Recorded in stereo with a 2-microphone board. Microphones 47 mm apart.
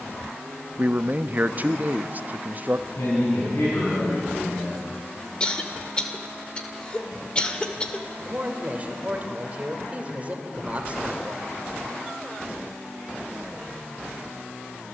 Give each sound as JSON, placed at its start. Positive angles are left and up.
{"t": 0.8, "sound": "a man speaking", "side_deg": -40, "distance_m": 0.5}
{"t": 3.0, "sound": "a man speaking", "side_deg": 60, "distance_m": 5.5}
{"t": 5.4, "sound": "a cough", "side_deg": 20, "distance_m": 2.0}
{"t": 8.2, "sound": "a man speaking", "side_deg": -30, "distance_m": 2.0}